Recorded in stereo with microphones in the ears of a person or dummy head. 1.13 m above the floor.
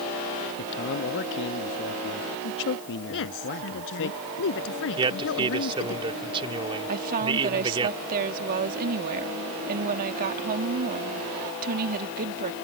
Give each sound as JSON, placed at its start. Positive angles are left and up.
{"t": 0.6, "sound": "a man speaking", "side_deg": 65}
{"t": 3.1, "sound": "a woman speaking", "side_deg": 60}
{"t": 5.0, "sound": "a man speaking", "side_deg": -25}
{"t": 6.9, "sound": "a woman speaking", "side_deg": -45}